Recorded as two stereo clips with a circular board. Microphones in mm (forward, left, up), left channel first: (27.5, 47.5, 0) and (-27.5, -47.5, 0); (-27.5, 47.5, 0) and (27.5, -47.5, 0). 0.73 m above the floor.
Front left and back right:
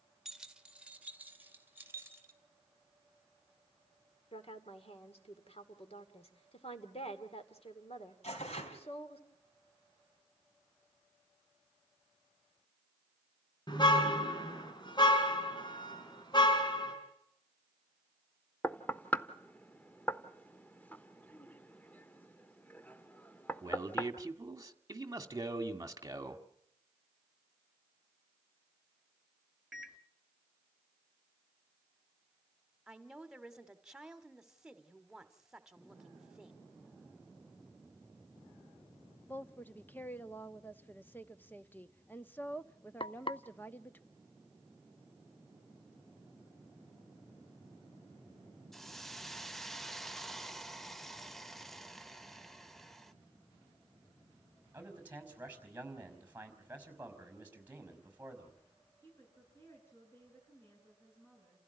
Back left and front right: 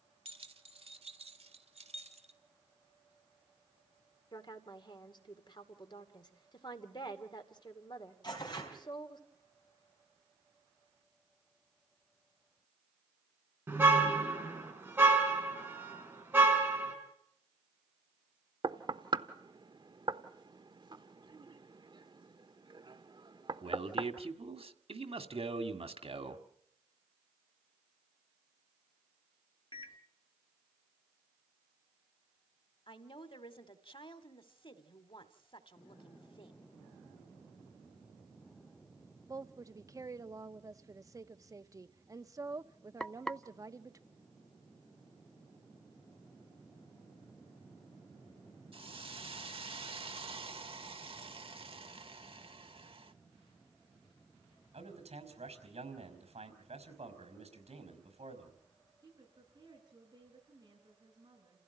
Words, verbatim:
Struck out my hands through the palpable darkness to find the bed without disturbing Mother. Her soul was... Well, dear pupils, if you must go, you must go. I know there isn't a child in the city who wants such a looking thing. Both were to be carried along with us for the sake of safety, and so, with our numbers divided between... Out of the tents rushed the young men to find Professor Bumper and Mister Damon before them. He was prepared to obey the commands of his mother.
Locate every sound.
0.2 s keys jangling: 35° right, 1.9 m; by 2.3 s 55° right, 2.5 m
4.3 s a woman speaking: 75° left, 2.5 m
8.2 s tearing paper: 70° left, 4.5 m
13.7 s a car horn: 10° left, 4.5 m
18.6 s knocking: 15° right, 1.1 m
23.6 s a man speaking: 65° right, 2 m
29.7 s a microwave: 155° left, 1.4 m
32.9 s a woman speaking: 155° left, 1.7 m
39.3 s a woman speaking: 10° right, 0.8 m
43.0 s frying: 35° left, 0.6 m
48.7 s a hiss: 25° right, 0.9 m
54.7 s a man speaking: 45° right, 5.5 m
59.0 s a woman speaking: 5° right, 9.5 m